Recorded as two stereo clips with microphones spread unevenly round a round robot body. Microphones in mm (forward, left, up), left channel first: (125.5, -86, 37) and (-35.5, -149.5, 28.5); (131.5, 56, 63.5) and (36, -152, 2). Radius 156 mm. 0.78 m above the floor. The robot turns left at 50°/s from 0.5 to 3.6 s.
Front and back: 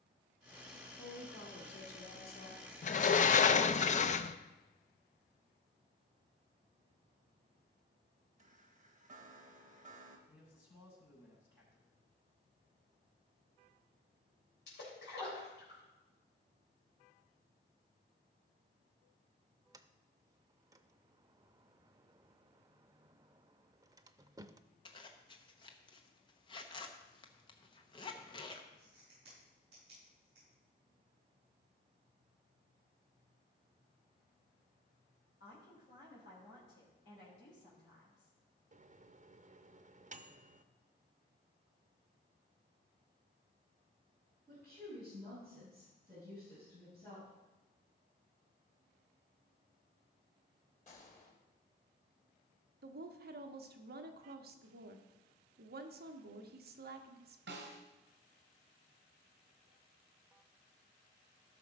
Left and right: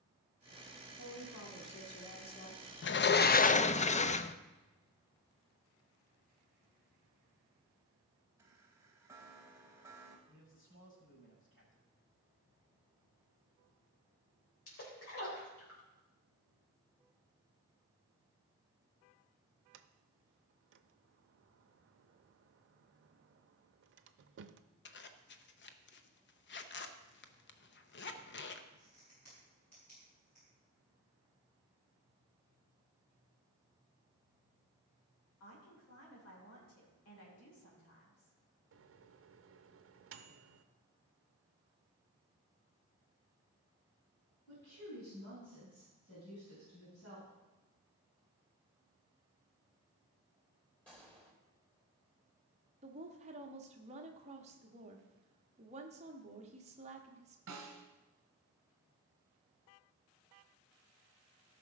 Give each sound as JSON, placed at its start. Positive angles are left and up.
{"t": 1.0, "sound": "a woman speaking", "azimuth_deg": 110, "distance_m": 1.9}
{"t": 2.8, "sound": "a sliding door", "azimuth_deg": 35, "distance_m": 0.6}
{"t": 8.4, "sound": "a chime", "azimuth_deg": 150, "distance_m": 0.7}
{"t": 10.3, "sound": "a man speaking", "azimuth_deg": 30, "distance_m": 5.5}
{"t": 14.7, "sound": "a splash", "azimuth_deg": 40, "distance_m": 3.5}
{"t": 19.7, "sound": "a sliding door", "azimuth_deg": -95, "distance_m": 0.5}
{"t": 24.9, "sound": "a zipper", "azimuth_deg": 65, "distance_m": 0.8}
{"t": 28.7, "sound": "a crack", "azimuth_deg": 130, "distance_m": 6.0}
{"t": 35.4, "sound": "a woman speaking", "azimuth_deg": 55, "distance_m": 3.5}
{"t": 38.7, "sound": "a microwave", "azimuth_deg": -115, "distance_m": 0.8}
{"t": 44.5, "sound": "a woman speaking", "azimuth_deg": 120, "distance_m": 5.0}
{"t": 50.9, "sound": "a gunshot", "azimuth_deg": -20, "distance_m": 3.0}
{"t": 52.8, "sound": "a woman speaking", "azimuth_deg": -170, "distance_m": 1.0}
{"t": 57.5, "sound": "a snare drum", "azimuth_deg": -170, "distance_m": 1.5}